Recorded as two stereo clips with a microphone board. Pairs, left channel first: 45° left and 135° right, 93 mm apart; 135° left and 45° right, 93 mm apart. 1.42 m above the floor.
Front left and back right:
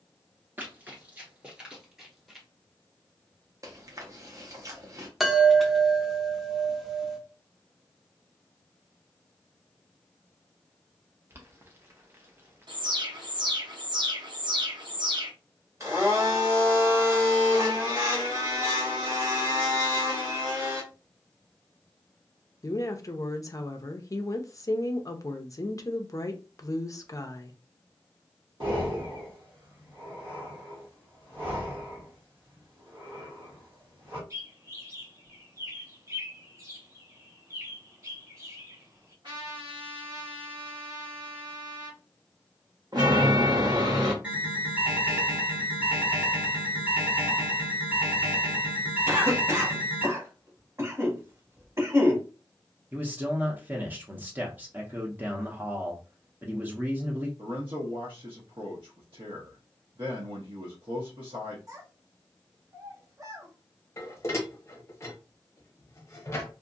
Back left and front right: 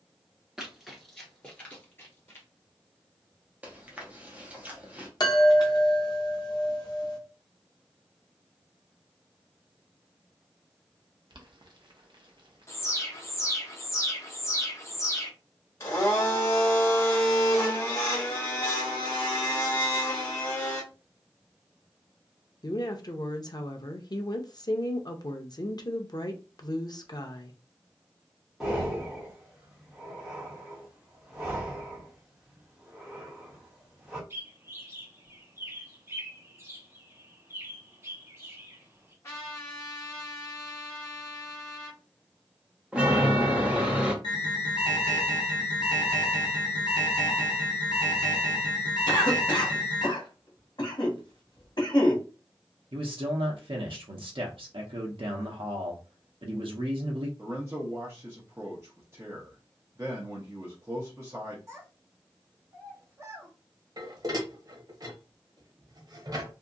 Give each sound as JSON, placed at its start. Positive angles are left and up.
{"t": 0.6, "sound": "running footsteps", "azimuth_deg": -120, "distance_m": 1.4}
{"t": 3.6, "sound": "chewing", "azimuth_deg": -110, "distance_m": 0.9}
{"t": 5.2, "sound": "a chime", "azimuth_deg": 135, "distance_m": 0.9}
{"t": 11.3, "sound": "boiling", "azimuth_deg": -70, "distance_m": 0.7}
{"t": 12.7, "sound": "an alarm", "azimuth_deg": -170, "distance_m": 0.7}
{"t": 15.8, "sound": "a blender", "azimuth_deg": 180, "distance_m": 1.6}
{"t": 22.6, "sound": "a woman speaking", "azimuth_deg": 95, "distance_m": 0.5}
{"t": 28.6, "sound": "breathing", "azimuth_deg": -125, "distance_m": 1.6}
{"t": 34.3, "sound": "a bird", "azimuth_deg": -95, "distance_m": 1.0}
{"t": 39.2, "sound": "a trumpet", "azimuth_deg": -165, "distance_m": 1.4}
{"t": 42.9, "sound": "a chime", "azimuth_deg": -120, "distance_m": 1.0}
{"t": 44.2, "sound": "an alarm", "azimuth_deg": 155, "distance_m": 1.2}
{"t": 49.1, "sound": "a cough", "azimuth_deg": 170, "distance_m": 1.5}
{"t": 52.9, "sound": "a man speaking", "azimuth_deg": -65, "distance_m": 0.6}
{"t": 57.4, "sound": "a man speaking", "azimuth_deg": -105, "distance_m": 1.0}
{"t": 61.7, "sound": "a child speaking", "azimuth_deg": -95, "distance_m": 1.1}
{"t": 64.0, "sound": "dishes clattering", "azimuth_deg": -10, "distance_m": 0.7}